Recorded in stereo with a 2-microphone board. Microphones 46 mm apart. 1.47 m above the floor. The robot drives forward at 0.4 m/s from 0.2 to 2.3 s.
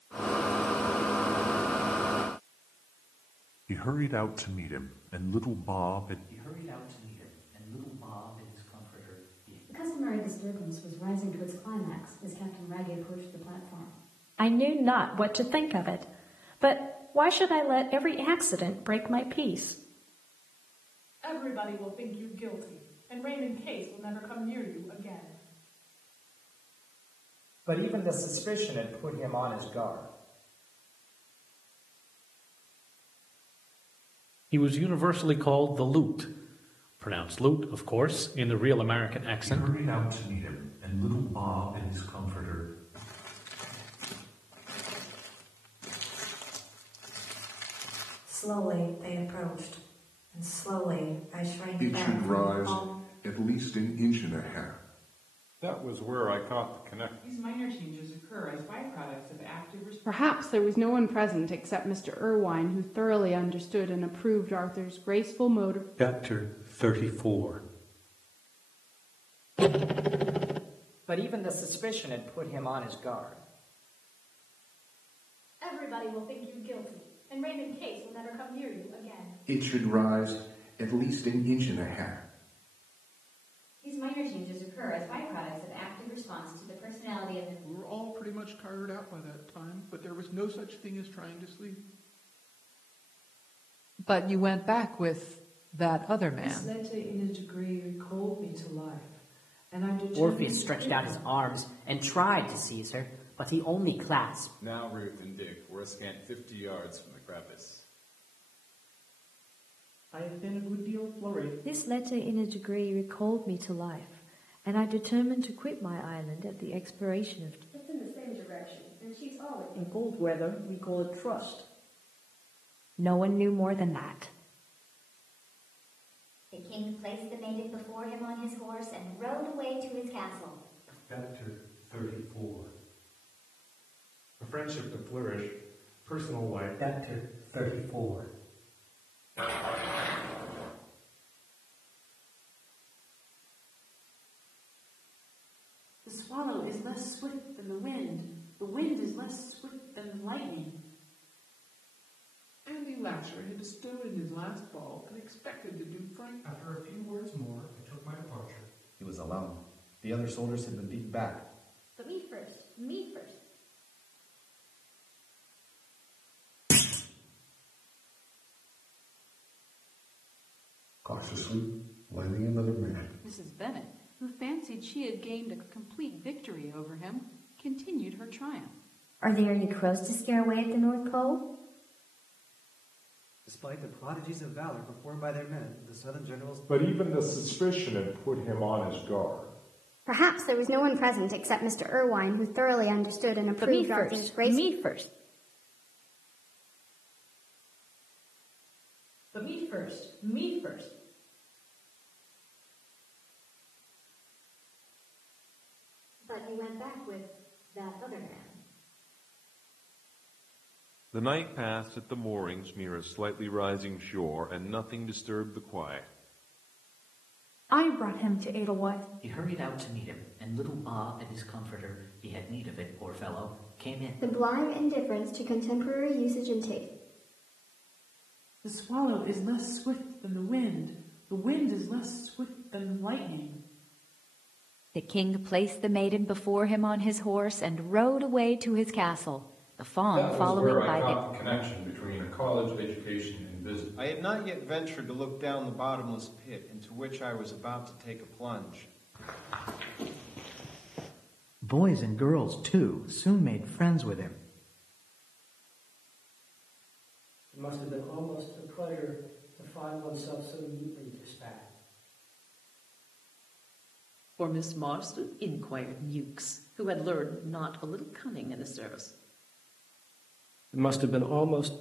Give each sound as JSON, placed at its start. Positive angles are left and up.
{"t": 3.7, "sound": "a man speaking", "side_deg": 65, "distance_m": 0.7}
{"t": 6.3, "sound": "a man speaking", "side_deg": 70, "distance_m": 8.0}
{"t": 9.7, "sound": "a woman speaking", "side_deg": 45, "distance_m": 5.5}
{"t": 14.4, "sound": "a woman speaking", "side_deg": -45, "distance_m": 0.8}
{"t": 21.2, "sound": "a woman speaking", "side_deg": 40, "distance_m": 4.0}
{"t": 27.7, "sound": "a man speaking", "side_deg": -85, "distance_m": 2.0}
{"t": 34.5, "sound": "a man speaking", "side_deg": -10, "distance_m": 1.0}
{"t": 39.5, "sound": "a man speaking", "side_deg": -55, "distance_m": 4.5}
{"t": 43.0, "sound": "crumpling", "side_deg": 65, "distance_m": 1.4}
{"t": 48.3, "sound": "a woman speaking", "side_deg": 80, "distance_m": 6.0}
{"t": 51.8, "sound": "a man speaking", "side_deg": 55, "distance_m": 2.0}
{"t": 55.6, "sound": "a man speaking", "side_deg": -55, "distance_m": 1.2}
{"t": 57.2, "sound": "a woman speaking", "side_deg": 20, "distance_m": 5.5}
{"t": 60.1, "sound": "a woman speaking", "side_deg": -10, "distance_m": 0.6}
{"t": 66.0, "sound": "a man speaking", "side_deg": -5, "distance_m": 1.2}
{"t": 69.6, "sound": "cutlery clinking", "side_deg": 20, "distance_m": 0.5}
{"t": 71.1, "sound": "a man speaking", "side_deg": -30, "distance_m": 1.6}
{"t": 75.6, "sound": "a woman speaking", "side_deg": 30, "distance_m": 5.0}
{"t": 79.5, "sound": "a man speaking", "side_deg": -55, "distance_m": 2.5}
{"t": 83.8, "sound": "a woman speaking", "side_deg": 60, "distance_m": 7.0}
{"t": 87.6, "sound": "a man speaking", "side_deg": 20, "distance_m": 1.7}
{"t": 94.0, "sound": "a woman speaking", "side_deg": 15, "distance_m": 0.6}
{"t": 96.4, "sound": "a woman speaking", "side_deg": 15, "distance_m": 4.5}
{"t": 100.2, "sound": "a man speaking", "side_deg": 60, "distance_m": 1.2}
{"t": 104.6, "sound": "a man speaking", "side_deg": 75, "distance_m": 1.4}
{"t": 110.1, "sound": "a man speaking", "side_deg": -25, "distance_m": 2.0}
{"t": 111.7, "sound": "a woman speaking", "side_deg": -35, "distance_m": 0.9}
{"t": 117.7, "sound": "a woman speaking", "side_deg": 40, "distance_m": 3.5}
{"t": 119.8, "sound": "a woman speaking", "side_deg": 65, "distance_m": 1.4}
{"t": 123.0, "sound": "a woman speaking", "side_deg": -30, "distance_m": 0.8}
{"t": 126.5, "sound": "a woman speaking", "side_deg": -10, "distance_m": 6.0}
{"t": 131.1, "sound": "a man speaking", "side_deg": 75, "distance_m": 8.5}
{"t": 134.4, "sound": "a man speaking", "side_deg": 20, "distance_m": 6.0}
{"t": 136.8, "sound": "a man speaking", "side_deg": -80, "distance_m": 3.0}
{"t": 139.4, "sound": "a splash", "side_deg": 60, "distance_m": 7.0}
{"t": 146.1, "sound": "a woman speaking", "side_deg": -65, "distance_m": 4.0}
{"t": 152.7, "sound": "a woman speaking", "side_deg": 80, "distance_m": 3.0}
{"t": 156.4, "sound": "a man speaking", "side_deg": 0, "distance_m": 8.0}
{"t": 159.0, "sound": "a man speaking", "side_deg": 10, "distance_m": 1.9}
{"t": 162.0, "sound": "a woman speaking", "side_deg": -40, "distance_m": 3.5}
{"t": 166.7, "sound": "a clunk", "side_deg": 60, "distance_m": 0.6}
{"t": 171.1, "sound": "a man speaking", "side_deg": -80, "distance_m": 3.0}
{"t": 173.2, "sound": "a woman speaking", "side_deg": -20, "distance_m": 1.2}
{"t": 179.2, "sound": "a woman speaking", "side_deg": 50, "distance_m": 1.7}
{"t": 183.5, "sound": "a man speaking", "side_deg": 50, "distance_m": 1.9}
{"t": 186.7, "sound": "a man speaking", "side_deg": 35, "distance_m": 1.5}
{"t": 190.1, "sound": "a woman speaking", "side_deg": -75, "distance_m": 0.9}
{"t": 193.6, "sound": "a woman speaking", "side_deg": 35, "distance_m": 0.5}
{"t": 199.3, "sound": "a woman speaking", "side_deg": 75, "distance_m": 5.0}
{"t": 206.2, "sound": "a woman speaking", "side_deg": -65, "distance_m": 4.5}
{"t": 211.1, "sound": "a man speaking", "side_deg": -30, "distance_m": 0.7}
{"t": 217.7, "sound": "a woman speaking", "side_deg": 50, "distance_m": 1.2}
{"t": 219.2, "sound": "a man speaking", "side_deg": 5, "distance_m": 3.0}
{"t": 224.2, "sound": "a woman speaking", "side_deg": 75, "distance_m": 2.5}
{"t": 228.6, "sound": "a woman speaking", "side_deg": -70, "distance_m": 2.5}
{"t": 234.9, "sound": "a woman speaking", "side_deg": -15, "distance_m": 0.5}
{"t": 240.2, "sound": "a man speaking", "side_deg": 85, "distance_m": 7.0}
{"t": 244.0, "sound": "a man speaking", "side_deg": -5, "distance_m": 1.7}
{"t": 249.2, "sound": "footsteps", "side_deg": 35, "distance_m": 2.5}
{"t": 251.6, "sound": "a man speaking", "side_deg": 35, "distance_m": 0.6}
{"t": 257.5, "sound": "a man speaking", "side_deg": 45, "distance_m": 6.5}
{"t": 264.4, "sound": "a woman speaking", "side_deg": -15, "distance_m": 1.3}
{"t": 270.7, "sound": "a man speaking", "side_deg": -10, "distance_m": 1.1}